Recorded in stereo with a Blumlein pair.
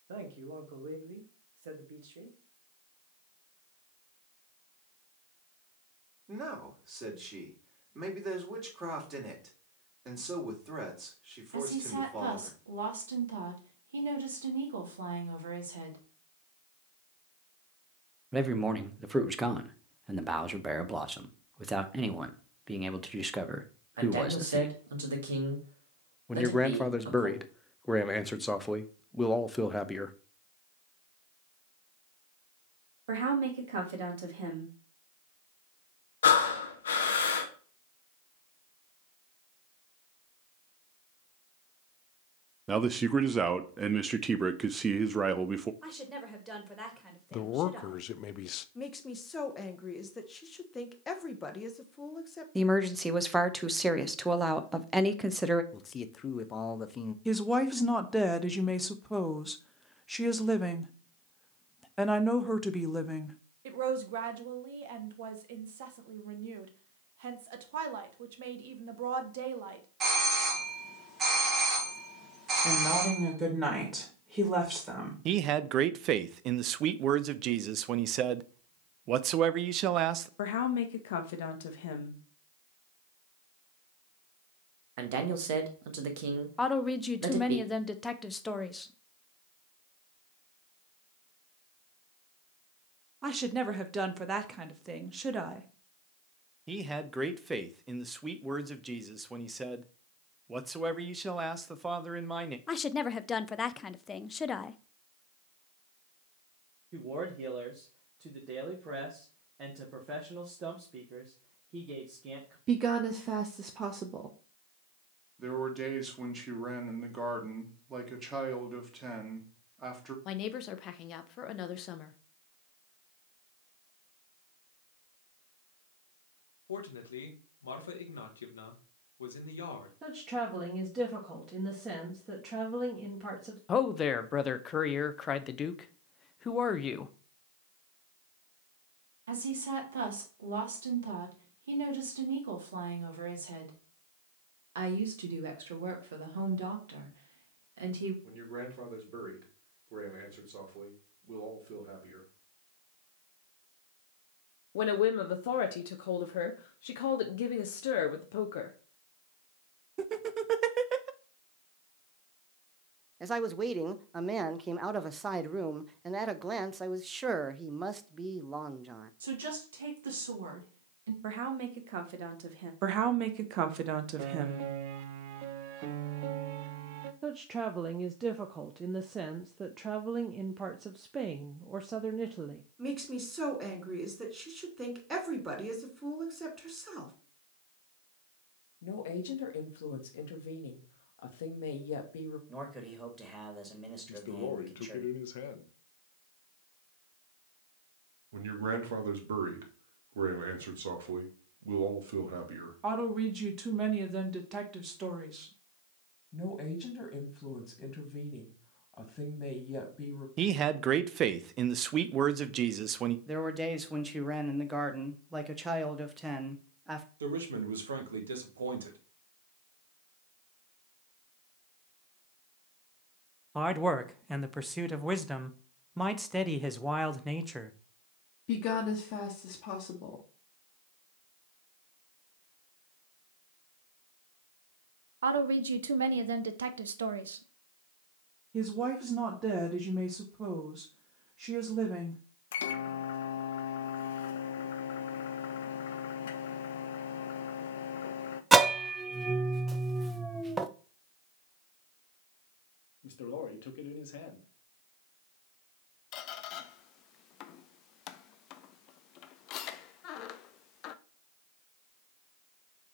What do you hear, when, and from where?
0.1 s a man speaking: 55° right, 1.9 m
6.3 s a man speaking: 25° right, 2.5 m
11.5 s a woman speaking: 65° right, 2.0 m
18.3 s a man speaking: 10° right, 0.9 m
24.0 s a man speaking: 65° right, 1.8 m
26.3 s a man speaking: 5° left, 0.7 m
33.1 s a woman speaking: 55° right, 2.5 m
36.2 s breathing: 65° left, 0.9 m
42.7 s a man speaking: 15° right, 0.5 m
45.8 s a woman speaking: 10° right, 2.5 m
47.3 s a man speaking: 35° left, 0.6 m
48.8 s a woman speaking: 15° left, 1.1 m
52.5 s a woman speaking: 5° right, 0.8 m
55.7 s a man speaking: 20° left, 0.8 m
57.2 s a woman speaking: straight ahead, 0.8 m
63.6 s a woman speaking: 55° right, 1.2 m
70.0 s a doorbell: 30° right, 1.9 m
72.6 s a woman speaking: 10° right, 2.5 m
75.2 s a man speaking: 35° right, 0.5 m
80.4 s a woman speaking: 55° left, 1.1 m
85.0 s a man speaking: 50° right, 1.2 m
86.6 s a woman speaking: 10° left, 0.8 m
93.2 s a woman speaking: 20° right, 0.9 m
96.7 s a man speaking: 10° right, 0.8 m
102.7 s a woman speaking: 20° left, 0.5 m
106.9 s a man speaking: 30° right, 1.6 m
112.7 s a woman speaking: 25° right, 0.9 m
115.4 s a man speaking: 20° right, 2 m
120.2 s a woman speaking: 35° left, 0.9 m
126.7 s a man speaking: 70° left, 1.2 m
130.0 s a woman speaking: 25° right, 2 m
133.7 s a man speaking: 25° left, 0.8 m
139.3 s a woman speaking: 65° right, 2 m
144.8 s a woman speaking: 60° right, 1.9 m
148.2 s a man speaking: 40° right, 2.5 m
154.8 s a woman speaking: 55° left, 0.8 m
160.0 s laughter: 30° right, 0.5 m
163.2 s a man speaking: 15° right, 0.7 m
169.2 s a woman speaking: 65° right, 2 m
171.2 s a woman speaking: 50° right, 1.3 m
172.8 s a woman speaking: 40° right, 1.0 m
174.2 s a piano: 50° right, 0.7 m
177.2 s a woman speaking: 20° right, 0.6 m
182.8 s a woman speaking: 15° right, 3 m
188.8 s a woman speaking: 60° left, 1.3 m
192.5 s a man speaking: 10° right, 2.5 m
194.1 s a man speaking: 55° left, 1.0 m
198.3 s a man speaking: 60° right, 1.6 m
202.8 s a woman speaking: 30° right, 2 m
206.3 s a woman speaking: 20° left, 1.9 m
210.4 s a man speaking: 30° right, 0.7 m
213.3 s a man speaking: 10° right, 1.2 m
217.2 s a man speaking: 70° right, 1.3 m
223.6 s a man speaking: 5° right, 0.9 m
228.5 s a woman speaking: 45° left, 1.4 m
235.2 s a woman speaking: 65° right, 0.6 m
238.5 s a woman speaking: 20° right, 1.6 m
242.5 s a microwave: 60° left, 0.5 m
248.5 s a bell: 10° right, 0.5 m
253.0 s a man speaking: 55° left, 1.3 m
256.1 s a squeak: 35° left, 0.6 m